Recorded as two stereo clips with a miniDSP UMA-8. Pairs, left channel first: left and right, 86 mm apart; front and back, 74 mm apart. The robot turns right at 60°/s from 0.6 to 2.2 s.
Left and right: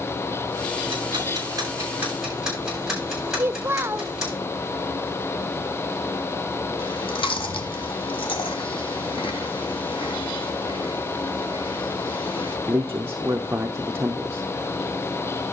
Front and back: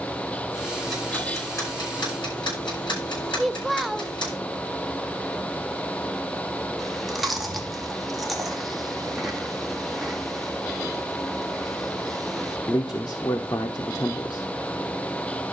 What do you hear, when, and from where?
0.8 s ticking: 95° right, 9 m; by 4.4 s 5° right, 9 m
3.4 s a child speaking: 90° right, 0.6 m
6.8 s chewing: 90° left, 1.6 m
12.7 s a man speaking: 30° right, 0.8 m